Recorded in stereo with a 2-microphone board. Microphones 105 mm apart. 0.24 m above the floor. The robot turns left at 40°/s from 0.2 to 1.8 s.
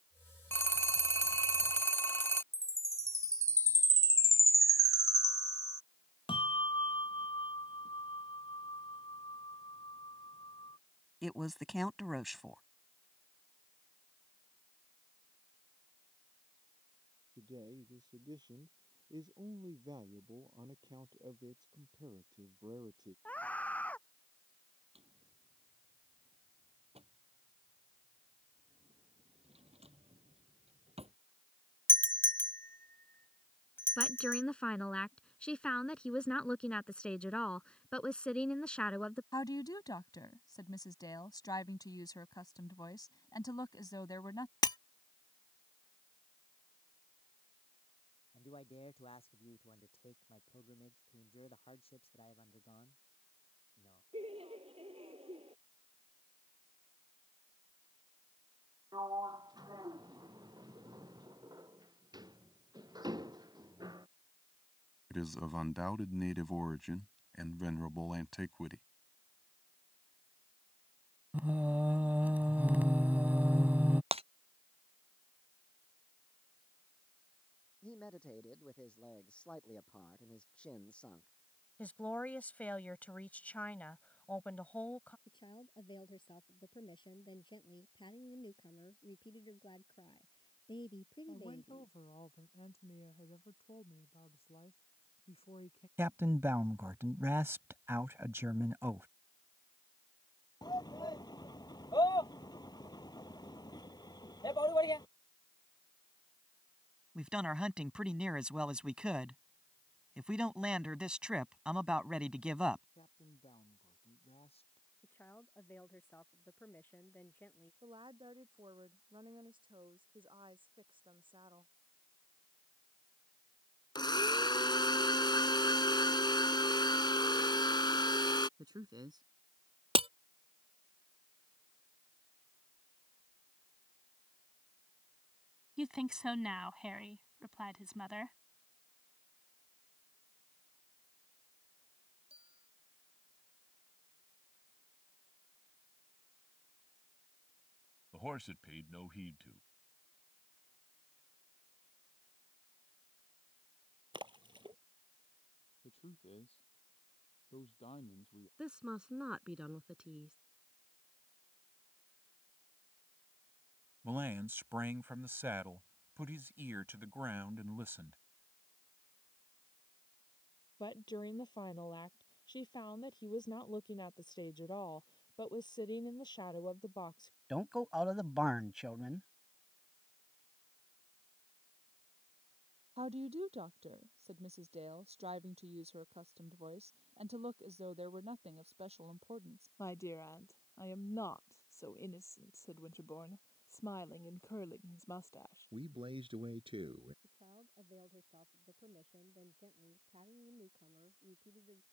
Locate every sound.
0.5 s a phone ringing: 25° left (ahead or behind)
2.5 s a chime: 30° right (ahead or behind)
6.3 s a bell: 55° left (ahead or behind)
11.2 s a woman speaking: centre (ahead or behind)
17.4 s a man speaking: 40° right (ahead or behind)
23.2 s a scream: 15° left (ahead or behind)
24.9 s a drawer: 75° right (ahead or behind)
31.9 s a doorbell: 25° left (ahead or behind)
34.0 s a woman speaking: 10° left (ahead or behind)
39.3 s a woman speaking: 40° left (ahead or behind)
44.6 s breaking glass: 45° left (ahead or behind)
48.3 s a man speaking: 65° left (ahead or behind)
54.1 s laughter: 65° right (ahead or behind)
58.9 s a sliding door: 40° right (ahead or behind)
65.1 s a man speaking: centre (ahead or behind)
71.3 s singing: 15° right (ahead or behind)
74.1 s breaking glass: 70° right (ahead or behind)
77.8 s a man speaking: 10° left (ahead or behind)
81.8 s a woman speaking: 15° left (ahead or behind)
85.3 s a woman speaking: 50° left (ahead or behind)
91.3 s a woman speaking: 65° left (ahead or behind)
96.0 s a man speaking: 25° right (ahead or behind)
100.6 s a shout: 40° left (ahead or behind)
107.2 s a man speaking: 10° right (ahead or behind)
113.0 s a man speaking: 70° left (ahead or behind)
115.0 s a woman speaking: 20° left (ahead or behind)
117.8 s a woman speaking: 50° right (ahead or behind)
124.0 s a blender: 45° left (ahead or behind)
128.6 s a man speaking: 40° right (ahead or behind)
129.9 s breaking glass: 65° right (ahead or behind)
135.8 s a woman speaking: 5° right (ahead or behind)
142.3 s a bell: 65° right (ahead or behind)
148.1 s a man speaking: centre (ahead or behind)
154.1 s a splash: 50° right (ahead or behind)
155.8 s a man speaking: 75° left (ahead or behind)
158.6 s a woman speaking: 10° right (ahead or behind)
164.0 s a man speaking: 20° right (ahead or behind)
170.8 s a woman speaking: 45° left (ahead or behind)
177.5 s a man speaking: 5° right (ahead or behind)
183.0 s a woman speaking: 85° right
189.8 s a woman speaking: 30° left (ahead or behind)
195.7 s a man speaking: 55° right (ahead or behind)
197.2 s a woman speaking: 75° right (ahead or behind)